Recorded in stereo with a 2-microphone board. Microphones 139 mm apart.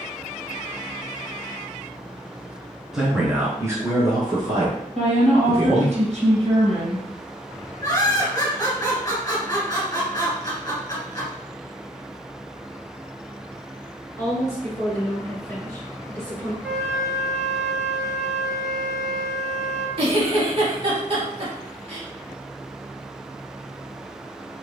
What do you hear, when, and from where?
2.9 s a man speaking: 5° right (ahead or behind), 1.2 m; by 6.0 s 45° right (ahead or behind), 1.7 m
5.0 s a woman speaking: 55° right (ahead or behind), 1.9 m
7.8 s laughter: 25° left (ahead or behind), 1.6 m
14.2 s a woman speaking: 20° left (ahead or behind), 1.4 m
16.6 s a flute: 5° right (ahead or behind), 1.0 m
20.0 s a giggle: 45° right (ahead or behind), 1.4 m